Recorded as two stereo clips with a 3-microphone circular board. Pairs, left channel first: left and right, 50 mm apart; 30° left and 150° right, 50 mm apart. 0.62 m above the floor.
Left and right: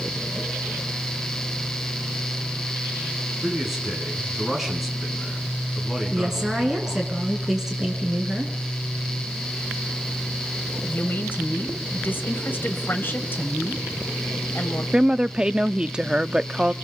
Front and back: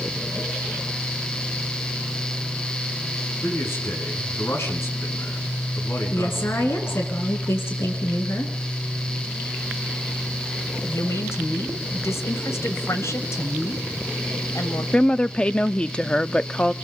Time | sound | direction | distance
3.4 | a man speaking | 10° right | 7.5 m
6.1 | a woman speaking | 10° right | 7.5 m
10.9 | a woman speaking | 40° left | 3.5 m
14.9 | a woman speaking | 30° right | 0.8 m